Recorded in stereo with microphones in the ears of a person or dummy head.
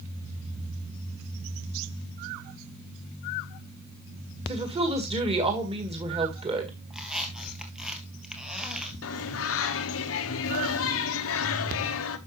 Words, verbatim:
To fulfill this duty, all means were held good.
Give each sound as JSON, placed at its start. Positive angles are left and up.
{"t": 4.5, "sound": "a woman speaking", "side_deg": -30, "distance_m": 1.9}
{"t": 6.9, "sound": "a squeak", "side_deg": -5, "distance_m": 1.9}
{"t": 9.0, "sound": "singing", "side_deg": 75, "distance_m": 1.1}